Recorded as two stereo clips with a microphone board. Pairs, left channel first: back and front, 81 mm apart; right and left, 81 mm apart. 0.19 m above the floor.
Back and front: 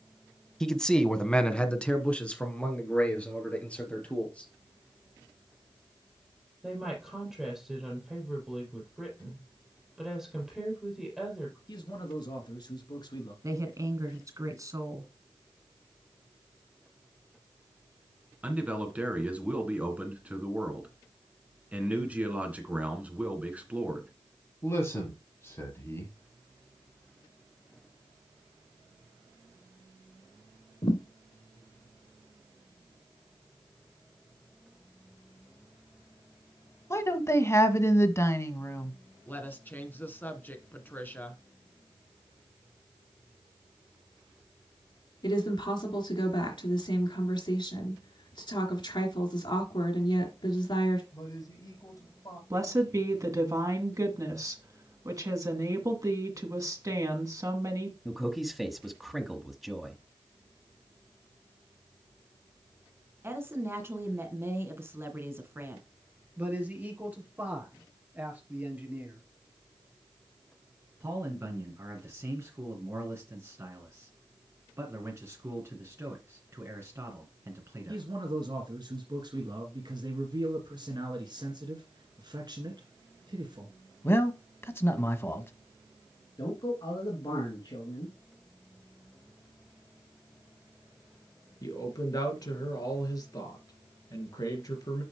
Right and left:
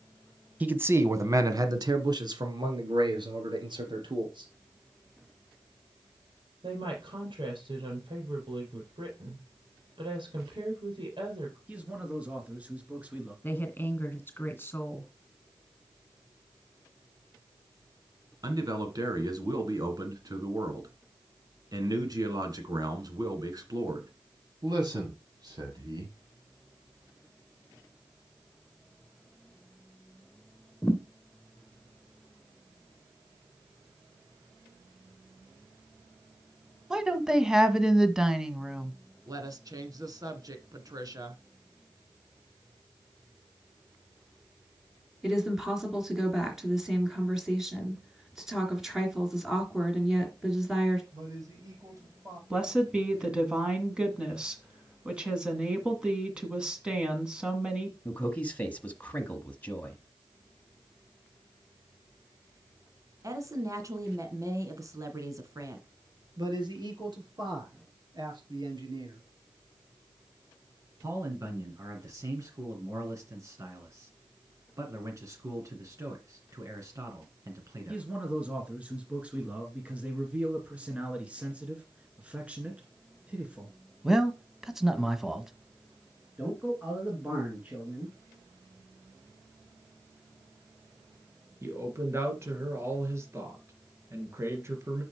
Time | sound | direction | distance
0.6 | a man speaking | 105° left | 1.0 m
6.6 | a woman speaking | 85° left | 4 m
11.7 | a man speaking | 160° left | 2.5 m
13.4 | a woman speaking | 30° right | 2 m
18.4 | a man speaking | 70° left | 2.5 m
24.6 | a man speaking | 120° left | 5 m
30.8 | a thud | 165° right | 2 m
36.9 | a woman speaking | 165° left | 1.1 m
39.3 | a woman speaking | 115° left | 1.7 m
45.2 | a woman speaking | 175° left | 3.5 m
51.1 | a man speaking | 140° left | 6.5 m
52.5 | a woman speaking | 15° left | 2 m
58.0 | a man speaking | 85° right | 1.1 m
63.2 | a woman speaking | 55° left | 2 m
66.4 | a man speaking | 70° left | 3.5 m
71.0 | a man speaking | 50° left | 2.5 m
77.9 | a man speaking | 15° left | 2 m
84.0 | a man speaking | 170° left | 1.0 m
86.4 | a man speaking | 160° left | 2.5 m
91.6 | a man speaking | 145° left | 3 m